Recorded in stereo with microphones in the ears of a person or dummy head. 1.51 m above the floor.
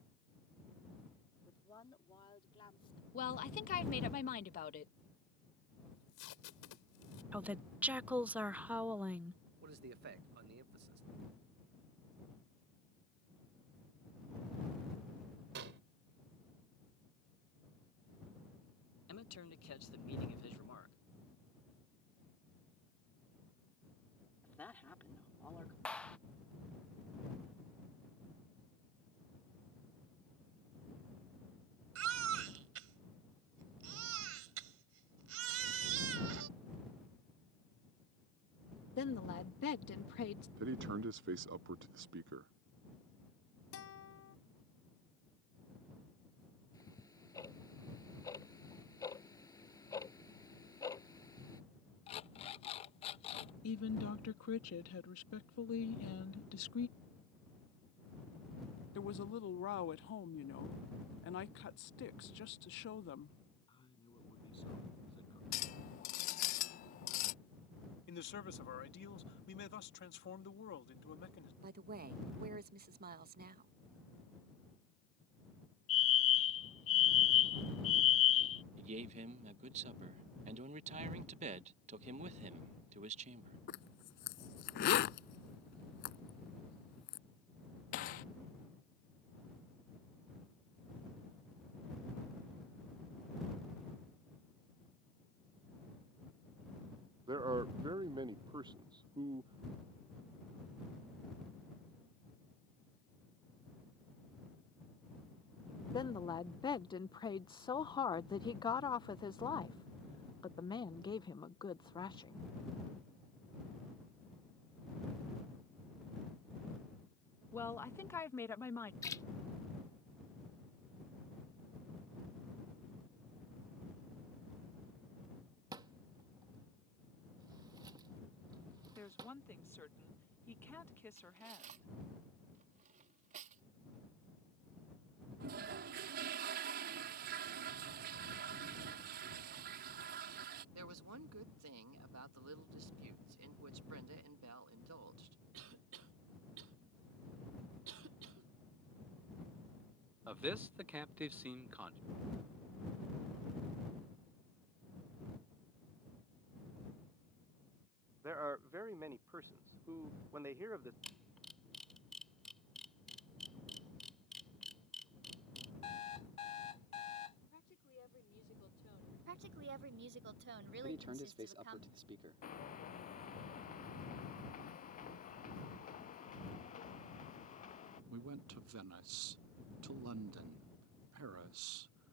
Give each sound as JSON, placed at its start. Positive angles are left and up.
{"t": 1.4, "sound": "a woman speaking", "side_deg": 20}
{"t": 3.1, "sound": "a woman speaking", "side_deg": 50}
{"t": 5.9, "sound": "tape being pulled", "side_deg": 80}
{"t": 7.3, "sound": "a woman speaking", "side_deg": -5}
{"t": 9.6, "sound": "a man speaking", "side_deg": -55}
{"t": 15.6, "sound": "a gunshot", "side_deg": -55}
{"t": 19.1, "sound": "a man speaking", "side_deg": 85}
{"t": 24.4, "sound": "a man speaking", "side_deg": 10}
{"t": 25.9, "sound": "a clap", "side_deg": 5}
{"t": 31.9, "sound": "a baby crying", "side_deg": -70}
{"t": 39.0, "sound": "a woman speaking", "side_deg": 60}
{"t": 40.6, "sound": "a man speaking", "side_deg": -65}
{"t": 43.7, "sound": "a guitar", "side_deg": 75}
{"t": 46.7, "sound": "ticking", "side_deg": 20}
{"t": 52.1, "sound": "an alarm clock", "side_deg": 35}
{"t": 53.6, "sound": "a woman speaking", "side_deg": 75}
{"t": 59.0, "sound": "a woman speaking", "side_deg": 55}
{"t": 63.7, "sound": "a man speaking", "side_deg": 25}
{"t": 65.5, "sound": "a clink", "side_deg": 40}
{"t": 68.1, "sound": "a man speaking", "side_deg": 55}
{"t": 71.6, "sound": "a woman speaking", "side_deg": -50}
{"t": 75.9, "sound": "a fire alarm", "side_deg": 35}
{"t": 78.8, "sound": "a man speaking", "side_deg": -35}
{"t": 83.7, "sound": "a zipper", "side_deg": 50}
{"t": 87.9, "sound": "a gunshot", "side_deg": 50}
{"t": 97.3, "sound": "a man speaking", "side_deg": -25}
{"t": 105.9, "sound": "a woman speaking", "side_deg": 25}
{"t": 117.5, "sound": "a woman speaking", "side_deg": 15}
{"t": 119.0, "sound": "a splash", "side_deg": 20}
{"t": 125.7, "sound": "a drawer", "side_deg": -20}
{"t": 128.9, "sound": "a woman speaking", "side_deg": 10}
{"t": 131.2, "sound": "cutlery clinking", "side_deg": -35}
{"t": 135.4, "sound": "a toilet flushing", "side_deg": -45}
{"t": 140.8, "sound": "a woman speaking", "side_deg": -85}
{"t": 145.5, "sound": "a cough", "side_deg": -70}
{"t": 150.3, "sound": "a man speaking", "side_deg": -10}
{"t": 158.2, "sound": "a man speaking", "side_deg": -15}
{"t": 161.0, "sound": "a camera shutter", "side_deg": 0}
{"t": 165.8, "sound": "an alarm clock", "side_deg": 35}
{"t": 167.5, "sound": "a woman speaking", "side_deg": 55}
{"t": 169.3, "sound": "a woman speaking", "side_deg": -60}
{"t": 170.8, "sound": "a man speaking", "side_deg": -25}
{"t": 172.4, "sound": "footsteps", "side_deg": 45}
{"t": 178.1, "sound": "a man speaking", "side_deg": -80}